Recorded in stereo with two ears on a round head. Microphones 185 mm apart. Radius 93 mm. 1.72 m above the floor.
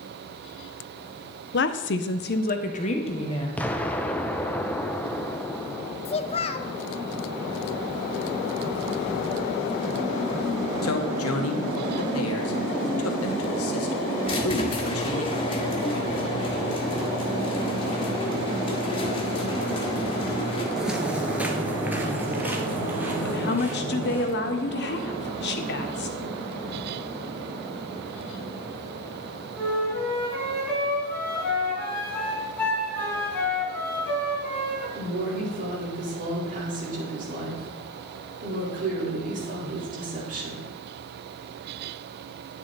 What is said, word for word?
Last season seems like a dream to me now. So Johnny Ayers took them to the system. How much do they allow you to have? She asked. The more he thought of this long passage of his life, the more clearly he saw his deception.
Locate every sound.
1.5 s a woman speaking: 55° left (ahead or behind), 0.9 m; by 3.5 s 25° left (ahead or behind), 1.7 m
3.6 s an explosion: 5° left (ahead or behind), 0.9 m
6.0 s a child speaking: 30° left (ahead or behind), 0.6 m
10.8 s a man speaking: 75° left (ahead or behind), 1.5 m
14.2 s a squeak: 25° left (ahead or behind), 1.6 m
20.8 s footsteps: 5° right (ahead or behind), 1.8 m; by 24.2 s 10° right (ahead or behind), 4.5 m
23.2 s a woman speaking: 50° left (ahead or behind), 1.4 m
29.6 s a flute: 10° left (ahead or behind), 6 m
35.0 s a woman speaking: 40° right (ahead or behind), 4.5 m